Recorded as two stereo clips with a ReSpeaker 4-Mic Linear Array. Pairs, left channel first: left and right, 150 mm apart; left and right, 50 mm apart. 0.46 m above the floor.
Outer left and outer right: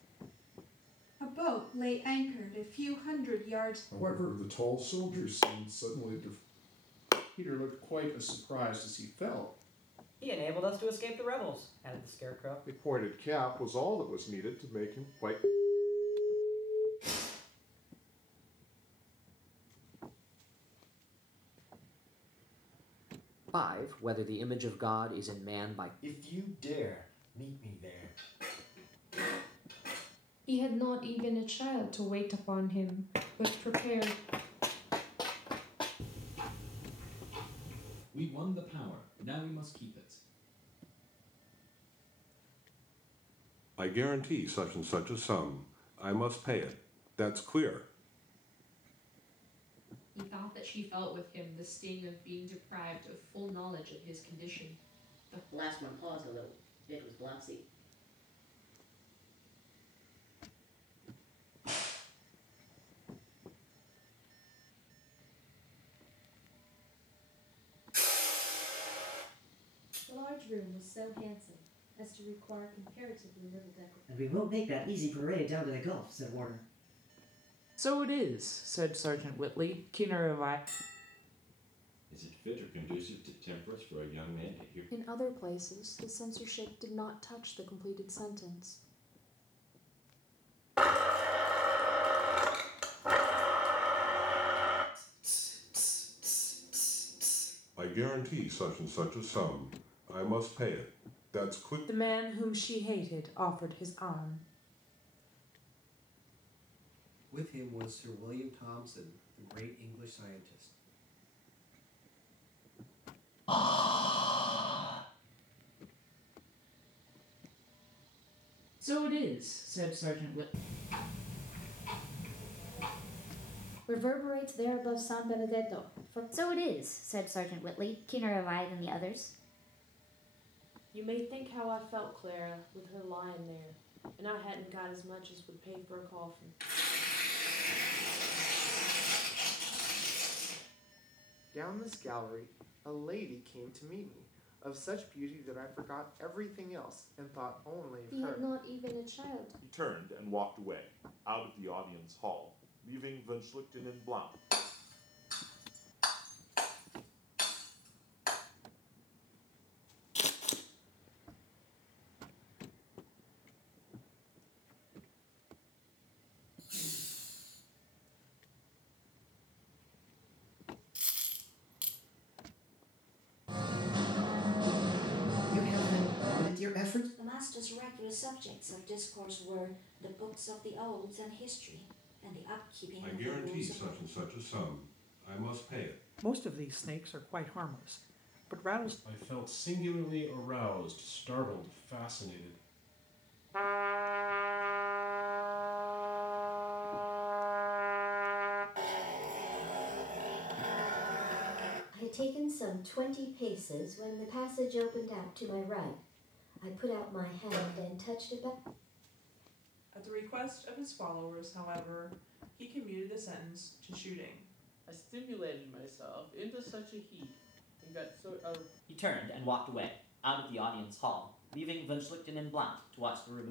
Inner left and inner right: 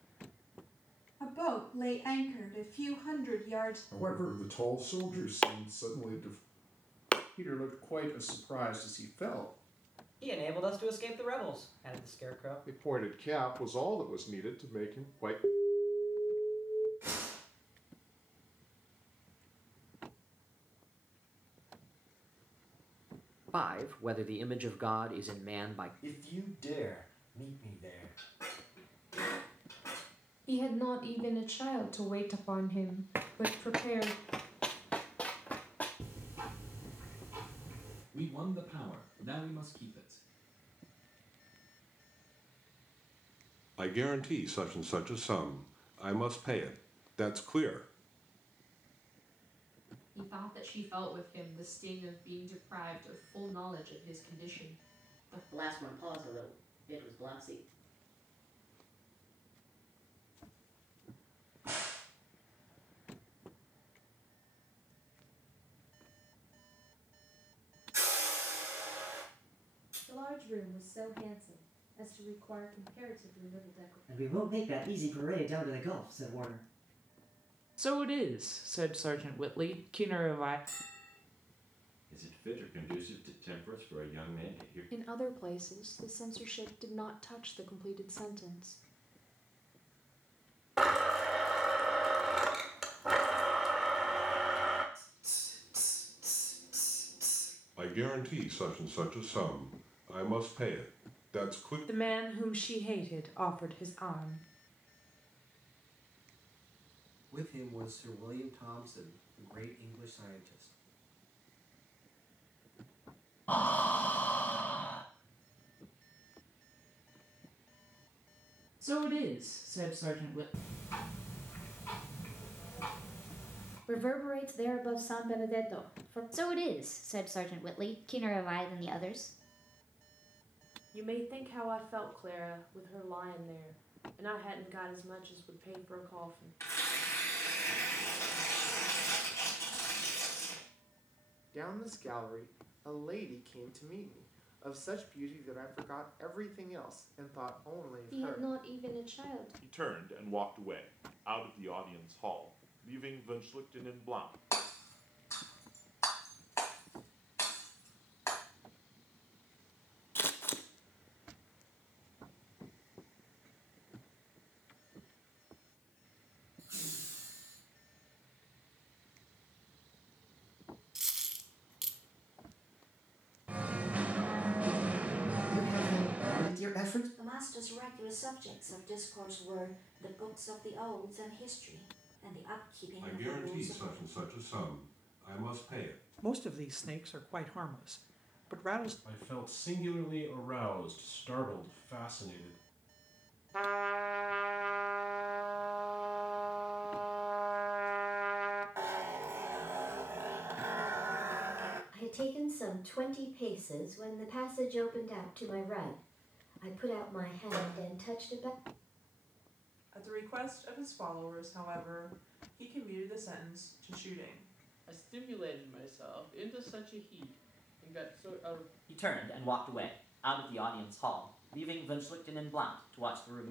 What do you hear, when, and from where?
1.2 s a woman speaking: 65° left (ahead or behind), 2.5 m
3.9 s a man speaking: 55° left (ahead or behind), 1.5 m
5.4 s chopping: 25° left (ahead or behind), 0.6 m
7.4 s a man speaking: 60° left (ahead or behind), 2.5 m
10.2 s a man speaking: 10° left (ahead or behind), 1.9 m
12.7 s a man speaking: 10° left (ahead or behind), 0.9 m
15.4 s an alarm: 30° left (ahead or behind), 1.1 m
17.0 s a whoosh: 50° right (ahead or behind), 4.5 m
23.5 s a man speaking: 25° right (ahead or behind), 0.8 m
26.0 s a man speaking: 65° left (ahead or behind), 3 m
28.2 s a squeak: 80° left, 3 m
30.5 s a woman speaking: 55° left (ahead or behind), 2.0 m
33.1 s running footsteps: 50° right (ahead or behind), 0.6 m; by 35.9 s 30° left (ahead or behind), 1.5 m
36.0 s ticking: 50° right (ahead or behind), 6 m
38.1 s a man speaking: 55° right (ahead or behind), 4.5 m
43.8 s a man speaking: 15° right (ahead or behind), 0.9 m
50.1 s a woman speaking: 65° right (ahead or behind), 4.5 m
55.5 s a woman speaking: 70° right (ahead or behind), 6 m
61.6 s a crack: 50° right (ahead or behind), 3.5 m
67.9 s a whoosh: 70° right (ahead or behind), 5 m
70.1 s a woman speaking: 65° right (ahead or behind), 5.5 m
74.1 s a man speaking: 70° right (ahead or behind), 5.5 m
77.8 s a woman speaking: 15° right (ahead or behind), 1.0 m
80.7 s a bell: 75° left (ahead or behind), 2.5 m
82.1 s a man speaking: 45° right (ahead or behind), 5 m
84.9 s a woman speaking: 20° left (ahead or behind), 1.1 m
90.8 s a blender: 5° right (ahead or behind), 1.4 m
95.0 s a hiss: 70° right (ahead or behind), 5.5 m
97.8 s a man speaking: 20° right (ahead or behind), 1.3 m
101.9 s a woman speaking: 25° left (ahead or behind), 1.3 m
107.3 s a man speaking: 60° right (ahead or behind), 3.5 m
113.5 s breathing: 35° left (ahead or behind), 1.1 m
118.8 s a woman speaking: 75° right (ahead or behind), 5.5 m
120.5 s ticking: 60° left (ahead or behind), 3 m
123.9 s a woman speaking: 30° left (ahead or behind), 1.5 m
126.3 s a woman speaking: 15° left (ahead or behind), 1.0 m
130.9 s a woman speaking: 40° right (ahead or behind), 1.6 m
136.6 s tearing paper: 75° left (ahead or behind), 2.5 m
141.5 s a man speaking: 5° right (ahead or behind), 1.3 m
148.1 s a woman speaking: 20° right (ahead or behind), 1.4 m
149.6 s a man speaking: 25° right (ahead or behind), 1.1 m
154.5 s hammering: 65° left (ahead or behind), 2.5 m
160.2 s scissors: 50° left (ahead or behind), 0.6 m
166.6 s laughter: 70° right (ahead or behind), 5.5 m
170.9 s a dropped coin: 10° right (ahead or behind), 0.6 m
173.5 s singing: 30° right (ahead or behind), 0.6 m
175.5 s a man speaking: 70° left (ahead or behind), 2.5 m
177.2 s a woman speaking: 60° right (ahead or behind), 6 m
183.0 s a man speaking: 65° right (ahead or behind), 3.5 m
186.2 s a man speaking: 10° right (ahead or behind), 0.8 m
189.1 s a man speaking: 45° left (ahead or behind), 3 m
193.5 s a trumpet: 10° right (ahead or behind), 0.7 m
198.8 s a zipper: 60° right (ahead or behind), 0.8 m
201.9 s a woman speaking: 30° left (ahead or behind), 2 m
207.5 s a microwave: 60° right (ahead or behind), 1.4 m
209.9 s a woman speaking: 65° right (ahead or behind), 3 m
214.9 s a woman speaking: 15° right (ahead or behind), 1.9 m
218.9 s a man speaking: 55° left (ahead or behind), 2.5 m